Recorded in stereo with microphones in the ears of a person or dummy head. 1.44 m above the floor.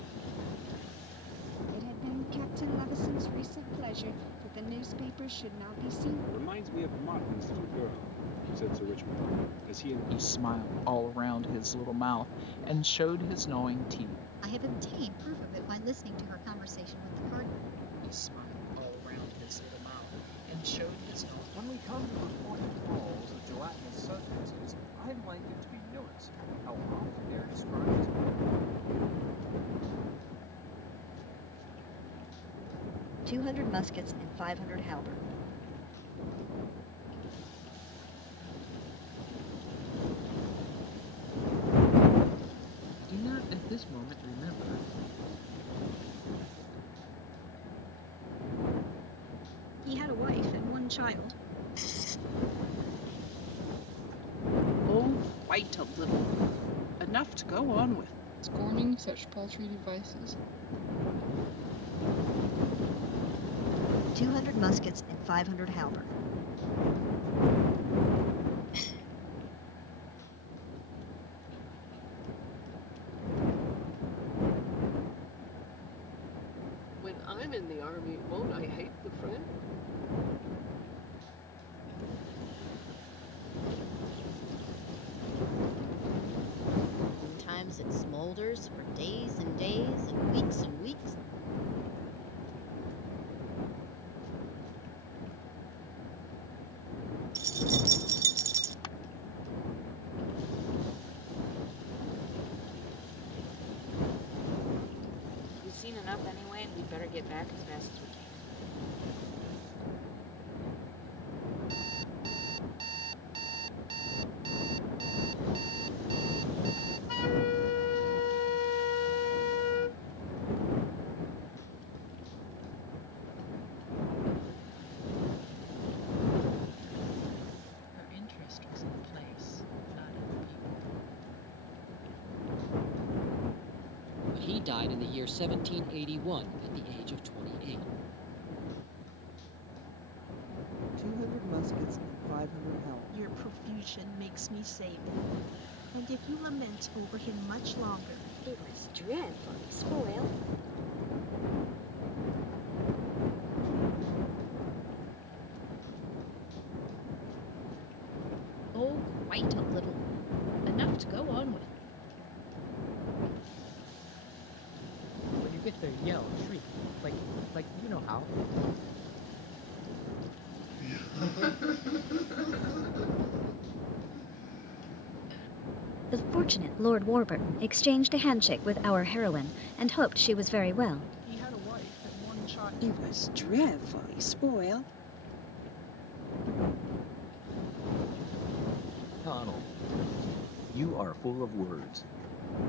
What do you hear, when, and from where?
1.7 s a woman speaking: 20° right (ahead or behind)
6.3 s a man speaking: 45° left (ahead or behind)
10.1 s a woman speaking: 25° left (ahead or behind)
14.4 s a woman speaking: 70° right (ahead or behind)
18.0 s a woman speaking: 50° right (ahead or behind)
21.5 s a man speaking: 20° right (ahead or behind)
33.3 s a woman speaking: centre (ahead or behind)
43.0 s a man speaking: 30° left (ahead or behind)
49.9 s a woman speaking: 60° right (ahead or behind)
51.8 s writing: 70° left (ahead or behind)
54.9 s a woman speaking: 55° left (ahead or behind)
58.4 s a woman speaking: 25° right (ahead or behind)
64.2 s a woman speaking: 80° left
68.7 s a cough: 45° left (ahead or behind)
77.0 s a woman speaking: centre (ahead or behind)
87.2 s a woman speaking: 35° left (ahead or behind)
97.3 s keys jangling: 10° right (ahead or behind)
98.8 s crushing: 25° left (ahead or behind)
105.6 s a woman speaking: 15° left (ahead or behind)
111.7 s an alarm clock: 25° right (ahead or behind)
117.1 s a flute: 85° left
127.9 s a woman speaking: 70° left (ahead or behind)
134.3 s a man speaking: 25° right (ahead or behind)
141.0 s a woman speaking: 50° right (ahead or behind)
143.1 s a woman speaking: 75° right (ahead or behind)
148.4 s a woman speaking: 5° right (ahead or behind)
158.7 s a woman speaking: 45° left (ahead or behind)
165.4 s a man speaking: 65° left (ahead or behind)
170.5 s laughter: 45° left (ahead or behind)
176.1 s a woman speaking: 10° left (ahead or behind)
181.2 s a woman speaking: 70° left (ahead or behind)
182.8 s a woman speaking: 85° left
189.2 s a man speaking: 15° left (ahead or behind)